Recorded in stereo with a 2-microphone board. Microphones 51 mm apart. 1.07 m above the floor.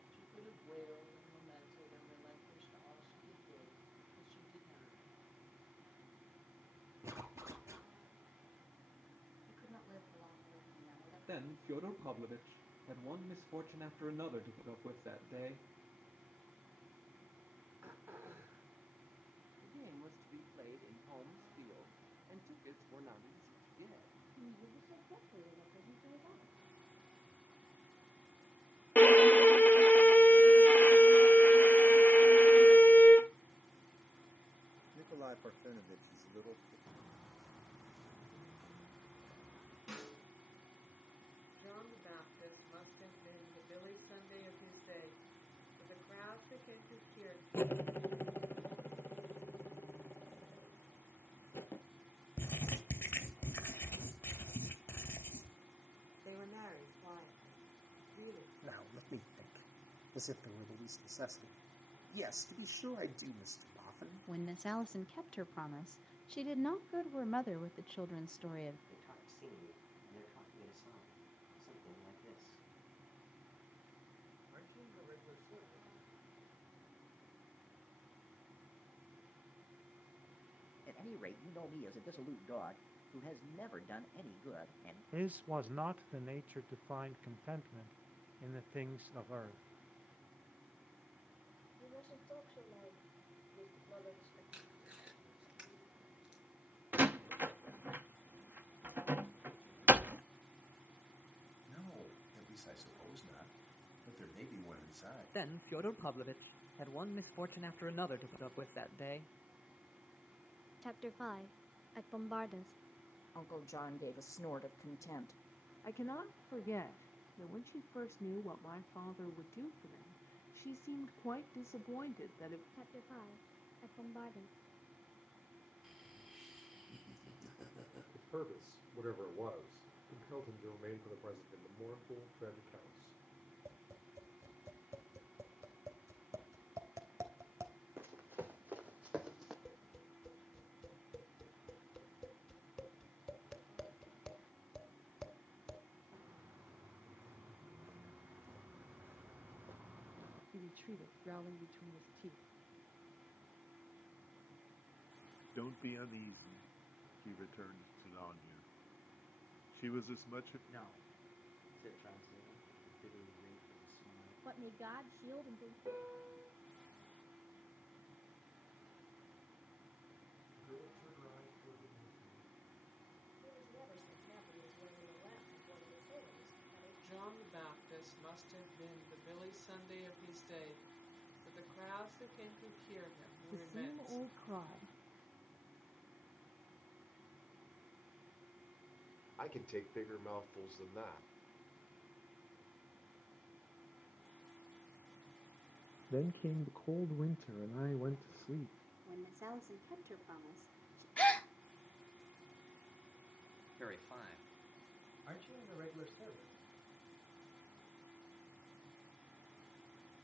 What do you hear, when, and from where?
0.1 s a woman speaking: 5° right (ahead or behind), 6.5 m
7.0 s a zipper: 65° right (ahead or behind), 4.5 m
9.5 s a woman speaking: 10° right (ahead or behind), 9.5 m
11.3 s a man speaking: 65° right (ahead or behind), 2 m
17.8 s throat clearing: 50° right (ahead or behind), 3.5 m
19.6 s a woman speaking: 65° right (ahead or behind), 2.5 m
24.4 s a woman speaking: 80° right, 2 m
28.9 s a violin: 30° left (ahead or behind), 0.9 m
34.9 s a man speaking: 70° right (ahead or behind), 1.3 m
36.9 s footsteps: 20° right (ahead or behind), 2.5 m; by 39.8 s 5° left (ahead or behind), 6 m
39.9 s a snare drum: 10° right (ahead or behind), 7.5 m
41.6 s a woman speaking: 30° left (ahead or behind), 4.5 m
47.5 s cutlery clinking: 40° left (ahead or behind), 0.7 m
52.4 s writing: 45° left (ahead or behind), 2.5 m
56.2 s a woman speaking: 70° right (ahead or behind), 3.5 m
58.6 s a man speaking: 80° right, 1.7 m
64.3 s a woman speaking: 15° left (ahead or behind), 0.8 m
68.9 s a man speaking: 10° left (ahead or behind), 9.5 m
74.5 s a man speaking: 65° right (ahead or behind), 3.5 m
80.9 s a man speaking: 35° left (ahead or behind), 1.0 m
85.1 s a man speaking: 30° right (ahead or behind), 0.9 m
91.8 s a woman speaking: 25° left (ahead or behind), 4.5 m
94.5 s tape being pulled: 20° right (ahead or behind), 6.5 m
96.9 s a door slam: 35° right (ahead or behind), 1.0 m
101.7 s a man speaking: 10° left (ahead or behind), 5 m
105.3 s a man speaking: 45° left (ahead or behind), 0.9 m
110.8 s a woman speaking: centre (ahead or behind), 0.7 m
113.3 s a woman speaking: 80° left, 1.1 m
115.8 s a woman speaking: 60° left (ahead or behind), 1.2 m
122.7 s a woman speaking: 25° left (ahead or behind), 1.0 m
125.8 s laughter: 10° right (ahead or behind), 3.5 m
128.1 s a man speaking: 15° right (ahead or behind), 2.5 m
133.7 s tapping: 70° right (ahead or behind), 3 m
138.0 s running footsteps: 45° right (ahead or behind), 3 m; by 139.6 s 10° right (ahead or behind), 2 m
139.7 s tapping: 10° left (ahead or behind), 2.5 m
146.1 s footsteps: 50° right (ahead or behind), 4.5 m; by 150.4 s 40° right (ahead or behind), 2.0 m
150.5 s a woman speaking: 30° right (ahead or behind), 1.3 m
155.6 s a man speaking: 50° left (ahead or behind), 0.7 m
160.7 s a man speaking: 35° left (ahead or behind), 3.5 m
164.4 s a woman speaking: 55° right (ahead or behind), 0.7 m
165.8 s a piano: 80° right, 4 m
170.6 s a man speaking: 25° left (ahead or behind), 7 m
173.4 s a woman speaking: 10° right (ahead or behind), 5.5 m
177.0 s a woman speaking: 10° right (ahead or behind), 5.5 m
183.5 s a woman speaking: 55° right (ahead or behind), 0.9 m
189.4 s a man speaking: 25° left (ahead or behind), 3 m
196.1 s a man speaking: 40° left (ahead or behind), 0.8 m
199.1 s a woman speaking: 60° right (ahead or behind), 3 m
201.2 s a gasp: 25° left (ahead or behind), 1.3 m
203.8 s a man speaking: 15° left (ahead or behind), 2 m
205.3 s a man speaking: 20° right (ahead or behind), 6 m